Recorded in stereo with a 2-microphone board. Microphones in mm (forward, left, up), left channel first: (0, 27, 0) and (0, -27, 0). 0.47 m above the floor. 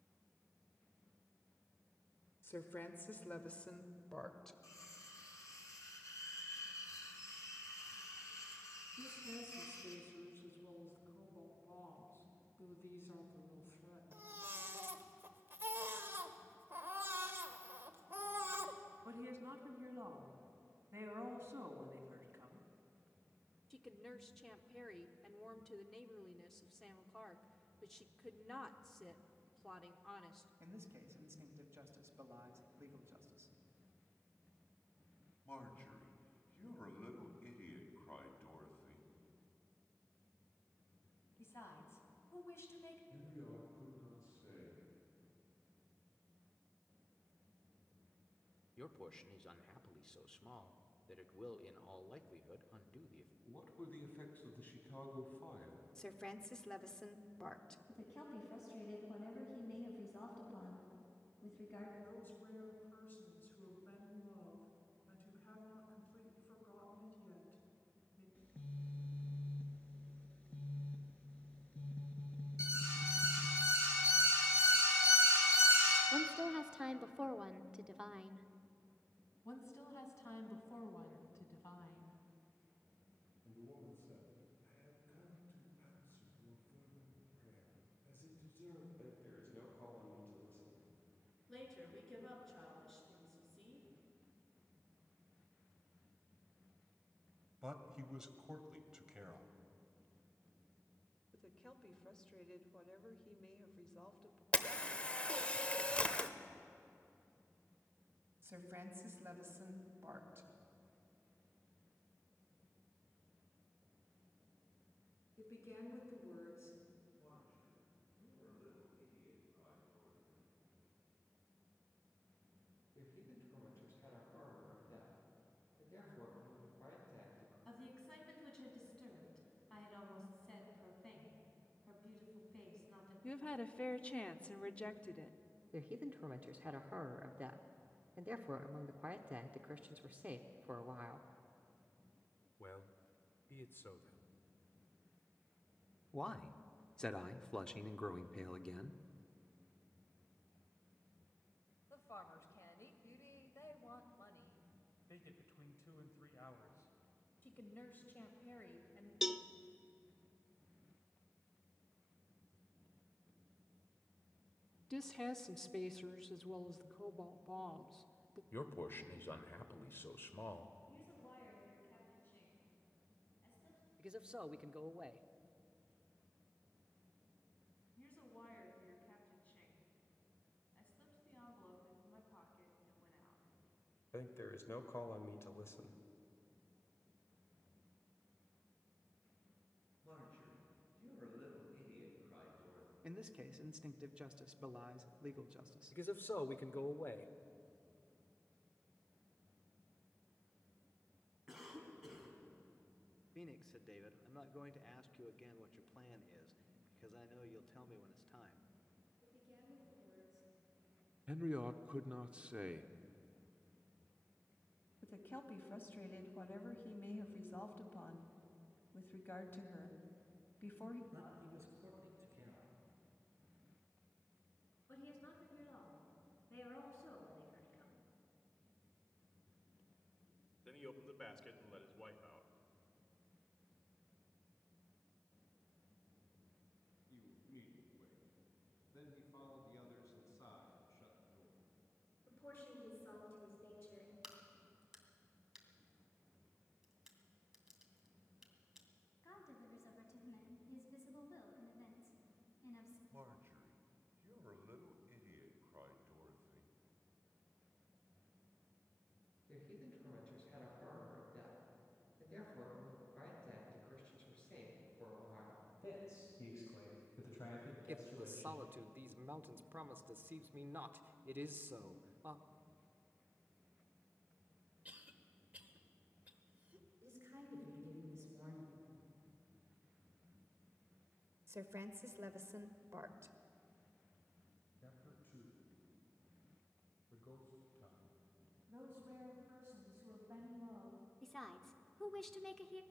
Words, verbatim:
Sir Francis Levison barked. This has the spacers as well as the cobalt bombs, though these aren't the real threat. But he has not been here long. They are all so when they first come. She could nurse Champ Perry and warm to the neighborliness of Sam Clark, but she could not sit plotting honest. In this case, instinctive justice belies legal justice. Marjorie, you're a little idiot, cried Dorothy. Besides, who wished to make... Maybe I could not say. Your portion is unhappily so small that it will, in all likelihood, undo the... What were the effects of the Chicago fire? Sir Francis Levison barked. The Kelpie frustrated whatever he may have resolved upon. With regard to those rare persons who have been in love and who have not completely forgotten it yet. One still has time before one to divine. One still has time before one to divine. And the woman said, I have come to answer your fervent prayer, as it deserves. But there is no call on me to listen. Later, we give up childish things, you see. But he was courtly to Carol. With a Kelpie frustrated, whatever he may have resolved upon. Sir Francis Levison barked. It began with the words, Marjorie, you are a little idiot, cried Dorothy. If he, the tormentors, had a horror of death, and therefore from the quiet tactic of the excitement which had disturbed, I had almost said profane, her beautiful face not to... You have had a fair chance and rejected it. Their heathen tormentors had a horror of death, and therefore among the quiet dead the Christians were safe for a while. Well, be it so then. Why? Said I, flushing and growing pale again. The farmers can't eat beauty, they want money. Bake it between two and three hours. She can nurse Champ Perry and... This has some spacers as well as the cobalt bombs. But your portion is unhappily so small. Here's a wire for Captain Ching. Because if so, we can go away. Here's a wire for your Captain Ching. I slipped the envelope into my pocket and went out. I think there is no call on me to listen. Marjorie, you're a little idiot, cried Dorothy. In this case, instinctive justice belies legal justice. Because if so, we can go away. Phoenix, said David, I'm not going to ask you again what your plan is, because I know you'll tell me when it's time. It began with the words, Henriot could not say. With a Kelpie frustrated whatever he may have resolved upon with regard to her, before he... But he was courtly to Carol. But he has not been here long. They are all so when they first come. Then he opened the basket and let his wife out. You needn't wait. Then he followed the others inside and shut the door. Proportioning his song to his nature. God delivers over to men his visible will in events, and of... Marjorie, you're a little idiot, cried Dorothy. The heathen tormentors had a horror of death, and therefore, by death, the Christians were safe for a while. This, he exclaimed, with a triumphant gesture. If the solitude these mountains promise deceives me not, it is so. Uh, it is kind of you to give me this warning. Sir Francis Levison barked. Chapter two. The Ghost Town. Those rare persons who have been in love. Besides, who wish to make a hero?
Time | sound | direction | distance
2.4 | a woman speaking | 50° left (ahead or behind) | 1.1 m
4.6 | cutlery clinking | 80° left | 3.5 m
9.0 | a woman speaking | 45° left (ahead or behind) | 4 m
14.1 | a baby crying | 40° right (ahead or behind) | 1.3 m
19.1 | a woman speaking | 45° right (ahead or behind) | 3 m
23.7 | a woman speaking | 5° left (ahead or behind) | 0.8 m
30.6 | a man speaking | 50° right (ahead or behind) | 2.5 m
35.5 | a man speaking | 40° left (ahead or behind) | 3 m
41.4 | a woman speaking | 55° left (ahead or behind) | 3.5 m
43.1 | a man speaking | 75° left (ahead or behind) | 9.5 m
48.8 | a man speaking | 10° left (ahead or behind) | 1.1 m
53.5 | a man speaking | 30° left (ahead or behind) | 3.5 m
56.0 | a woman speaking | 15° left (ahead or behind) | 1.2 m
57.9 | a woman speaking | 55° left (ahead or behind) | 4 m
62.0 | a woman speaking | 40° left (ahead or behind) | 6 m
68.3 | a phone buzzing | 30° left (ahead or behind) | 1.7 m
72.6 | an alarm | 60° left (ahead or behind) | 7 m
76.1 | a woman speaking | 15° right (ahead or behind) | 0.8 m
79.5 | a woman speaking | 60° left (ahead or behind) | 3 m
83.4 | a man speaking | 40° left (ahead or behind) | 7 m
89.0 | a man speaking | 30° left (ahead or behind) | 9 m
91.5 | a woman speaking | 5° left (ahead or behind) | 8 m
97.6 | a man speaking | 10° right (ahead or behind) | 2 m
101.3 | a woman speaking | 15° left (ahead or behind) | 1.6 m
104.5 | a camera shutter | 20° left (ahead or behind) | 1.0 m
108.4 | a woman speaking | 40° right (ahead or behind) | 3 m
115.4 | a woman speaking | 60° left (ahead or behind) | 6 m
117.2 | a man speaking | 70° left (ahead or behind) | 9 m
123.0 | a man speaking | 55° left (ahead or behind) | 8.5 m
127.7 | a woman speaking | 10° left (ahead or behind) | 4 m
133.2 | a woman speaking | 25° left (ahead or behind) | 0.8 m
135.7 | a man speaking | 30° right (ahead or behind) | 0.8 m
142.6 | a man speaking | 45° left (ahead or behind) | 1.0 m
146.1 | a man speaking | 15° left (ahead or behind) | 0.7 m
151.9 | a woman speaking | 60° left (ahead or behind) | 1.8 m
155.1 | a man speaking | 65° left (ahead or behind) | 1.7 m
157.4 | a woman speaking | 35° left (ahead or behind) | 1.9 m
159.2 | a cowbell | 5° right (ahead or behind) | 0.6 m
164.9 | a woman speaking | 10° left (ahead or behind) | 0.8 m
168.5 | a man speaking | 45° left (ahead or behind) | 1.4 m
170.9 | a woman speaking | 45° left (ahead or behind) | 9.5 m
174.0 | a man speaking | 15° right (ahead or behind) | 0.7 m
178.0 | a woman speaking | 25° left (ahead or behind) | 4 m
184.1 | a man speaking | 55° left (ahead or behind) | 1.7 m
190.0 | a man speaking | 25° left (ahead or behind) | 9 m
193.0 | a man speaking | 15° right (ahead or behind) | 0.9 m
195.9 | a man speaking | 40° left (ahead or behind) | 1.0 m
201.5 | a cough | 5° right (ahead or behind) | 5 m
203.3 | a man speaking | 10° left (ahead or behind) | 1.0 m
209.2 | a woman speaking | 5° right (ahead or behind) | 6 m
211.3 | a man speaking | 20° right (ahead or behind) | 0.7 m
215.0 | a woman speaking | 40° left (ahead or behind) | 2.5 m
221.1 | a man speaking | 55° right (ahead or behind) | 7.5 m
224.9 | a woman speaking | 55° left (ahead or behind) | 5.5 m
230.7 | a man speaking | 10° left (ahead or behind) | 1.5 m
237.1 | a man speaking | 75° left (ahead or behind) | 3.5 m
242.3 | a woman speaking | 50° left (ahead or behind) | 8 m
244.2 | a crack | 10° right (ahead or behind) | 2.5 m
249.2 | a woman speaking | 65° left (ahead or behind) | 3 m
253.1 | a man speaking | 45° right (ahead or behind) | 1.8 m
259.5 | a man speaking | 20° left (ahead or behind) | 9 m
265.8 | a man speaking | 65° left (ahead or behind) | 3.5 m
267.9 | a man speaking | 35° right (ahead or behind) | 0.9 m
274.9 | a cough | 25° right (ahead or behind) | 2.0 m
277.0 | a woman speaking | 45° right (ahead or behind) | 8 m
281.5 | a woman speaking | 55° right (ahead or behind) | 1.3 m
284.8 | a man speaking | 45° left (ahead or behind) | 2.5 m
288.7 | a woman speaking | 35° right (ahead or behind) | 3.5 m
291.2 | a woman speaking | 5° left (ahead or behind) | 1.0 m